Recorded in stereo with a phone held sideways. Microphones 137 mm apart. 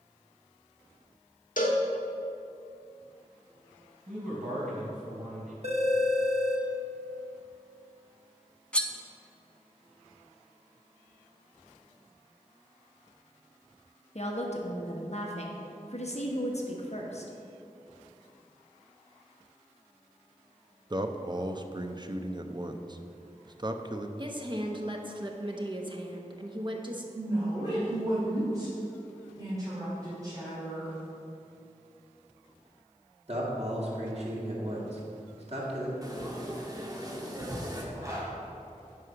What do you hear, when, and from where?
1.6 s a cowbell: 80° left, 1.3 m
4.1 s a man speaking: 85° right, 3.5 m
5.6 s a phone ringing: 50° right (ahead or behind), 1.3 m
8.7 s cutlery clinking: 10° left (ahead or behind), 0.5 m
14.2 s a woman speaking: 55° left (ahead or behind), 1.3 m
20.9 s a man speaking: 30° right (ahead or behind), 0.6 m
24.2 s a woman speaking: 35° right (ahead or behind), 0.9 m
27.1 s a woman speaking: 25° right (ahead or behind), 2.5 m
33.3 s a man speaking: 50° right (ahead or behind), 2 m
36.0 s frying: 25° right (ahead or behind), 1.3 m
37.9 s a zipper: 25° right (ahead or behind), 2.5 m